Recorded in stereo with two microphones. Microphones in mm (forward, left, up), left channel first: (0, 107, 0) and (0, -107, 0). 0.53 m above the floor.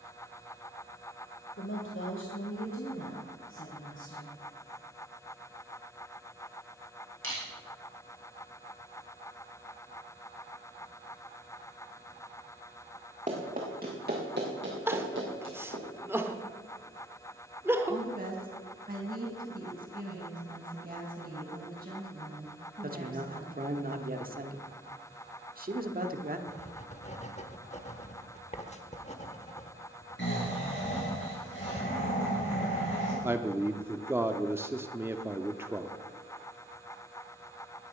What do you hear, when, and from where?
1.6 s a woman speaking: 65° left (ahead or behind), 1.6 m; by 4.3 s 70° left (ahead or behind), 3.5 m
7.2 s crushing: 70° right (ahead or behind), 5 m
13.3 s running footsteps: 35° right (ahead or behind), 3.5 m; by 15.8 s 70° right (ahead or behind), 4.5 m
14.9 s crying: 10° right (ahead or behind), 1.0 m
17.9 s a woman speaking: 45° right (ahead or behind), 3.5 m
22.8 s a man speaking: 45° right (ahead or behind), 1.1 m
26.5 s writing: 30° left (ahead or behind), 1.0 m
30.2 s snoring: 65° left (ahead or behind), 6.5 m
33.2 s a man speaking: 10° right (ahead or behind), 0.7 m